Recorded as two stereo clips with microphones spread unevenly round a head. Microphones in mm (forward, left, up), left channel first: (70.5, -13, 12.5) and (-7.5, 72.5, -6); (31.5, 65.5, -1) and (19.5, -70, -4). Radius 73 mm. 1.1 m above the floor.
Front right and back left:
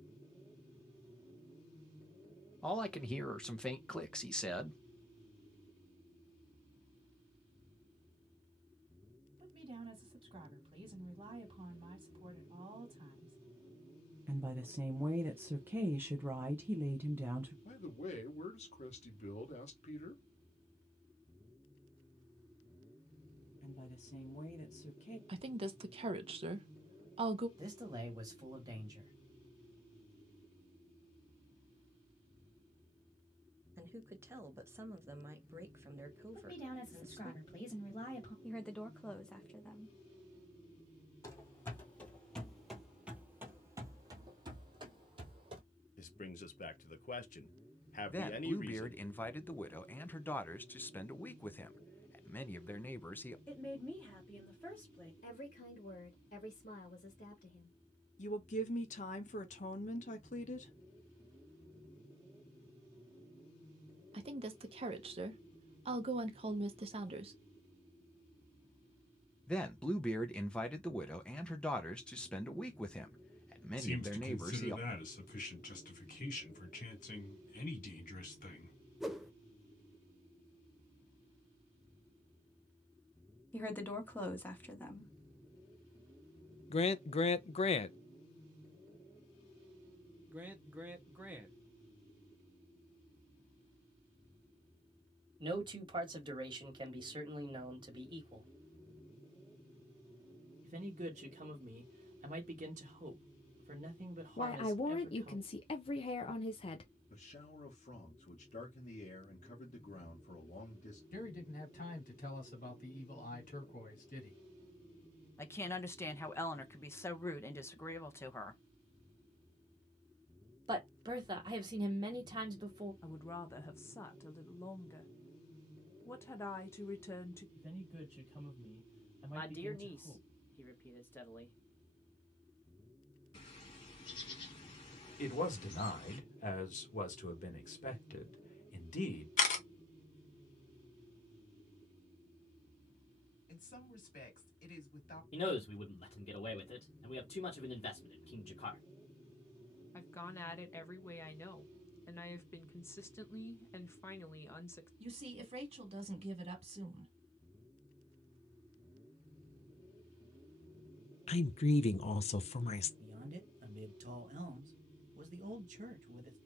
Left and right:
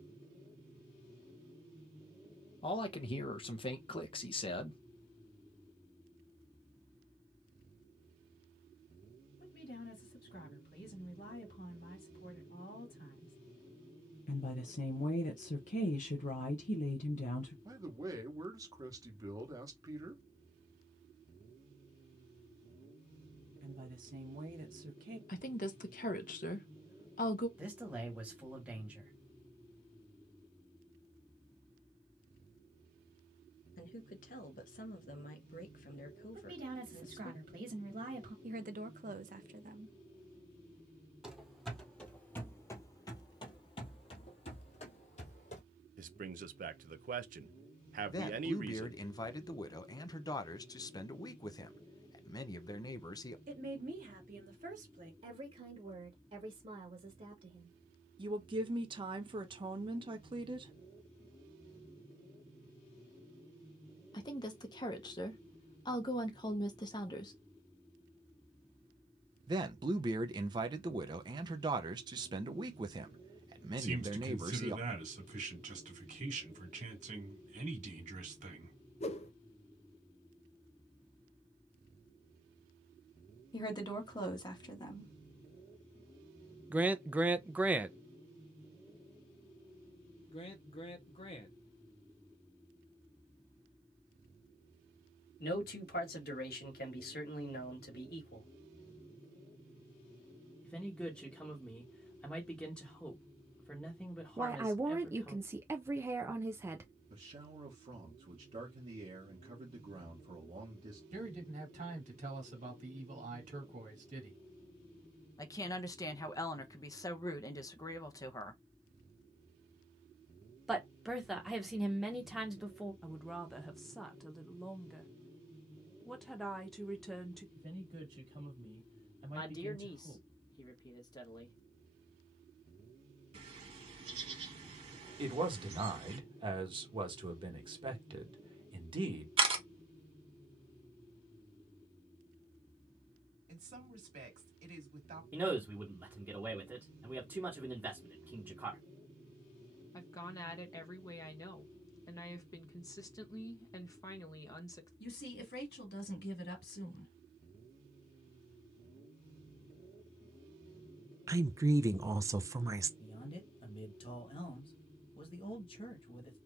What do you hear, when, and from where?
2.6 s a man speaking: 40° left, 0.9 m
9.4 s a woman speaking: 105° left, 1.9 m
14.3 s a woman speaking: 65° left, 0.7 m
17.6 s a man speaking: 35° right, 1.2 m
23.6 s a woman speaking: 90° right, 1.4 m
25.3 s a woman speaking: 110° left, 0.8 m
27.6 s a man speaking: 175° right, 1.4 m
33.8 s a woman speaking: 70° left, 1.1 m
36.3 s a woman speaking: 120° right, 1.7 m
38.4 s a woman speaking: 135° right, 0.6 m
41.2 s running footsteps: 10° right, 1.5 m; by 45.6 s 100° left, 1.9 m
46.0 s a man speaking: 80° right, 0.6 m
48.1 s a man speaking: 30° left, 0.6 m
53.5 s a woman speaking: 130° right, 1.6 m
55.2 s a woman speaking: 60° right, 1.5 m
58.2 s a woman speaking: 45° right, 1.0 m
64.1 s a woman speaking: 145° left, 0.7 m
69.5 s a man speaking: 135° right, 0.6 m
73.8 s a man speaking: 70° right, 2.0 m
79.0 s a whoosh: 45° left, 0.6 m
83.5 s a woman speaking: 25° left, 1.4 m
86.7 s a man speaking: 15° right, 0.6 m
90.3 s a man speaking: 75° left, 0.8 m
95.4 s a man speaking: 90° left, 1.6 m
100.6 s a man speaking: 170° left, 0.9 m
104.4 s a woman speaking: 35° right, 0.5 m
107.1 s a man speaking: 65° right, 1.3 m
111.1 s a man speaking: 70° right, 2 m
115.4 s a woman speaking: 20° left, 0.8 m
120.7 s a woman speaking: 175° left, 1.0 m
123.0 s a woman speaking: 5° right, 0.5 m
127.5 s a man speaking: 145° right, 1.8 m
129.3 s a man speaking: 25° left, 1.3 m
133.3 s a bird: 70° right, 1.4 m
135.2 s a man speaking: 45° right, 1.2 m
139.4 s a camera shutter: 50° right, 1.0 m
143.5 s a woman speaking: 70° right, 1.9 m
145.3 s a man speaking: 20° right, 1.2 m
149.9 s a woman speaking: 20° left, 0.9 m
155.0 s a woman speaking: 110° left, 1.8 m
161.3 s a woman speaking: 35° right, 0.5 m
163.0 s a man speaking: 140° left, 1.2 m